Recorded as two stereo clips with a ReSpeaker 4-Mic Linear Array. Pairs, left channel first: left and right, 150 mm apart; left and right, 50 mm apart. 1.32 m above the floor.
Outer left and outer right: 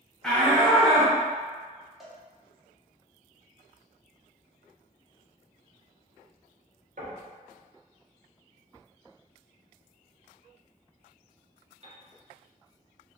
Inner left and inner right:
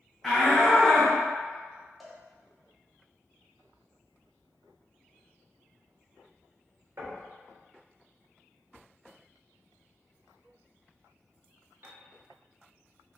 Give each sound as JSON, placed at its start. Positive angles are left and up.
{"t": 0.2, "sound": "a shout", "side_deg": 5, "distance_m": 0.7}
{"t": 2.0, "sound": "a cowbell", "side_deg": 0, "distance_m": 0.6}
{"t": 7.0, "sound": "knocking", "side_deg": -60, "distance_m": 0.9}
{"t": 11.8, "sound": "a piano", "side_deg": -45, "distance_m": 0.7}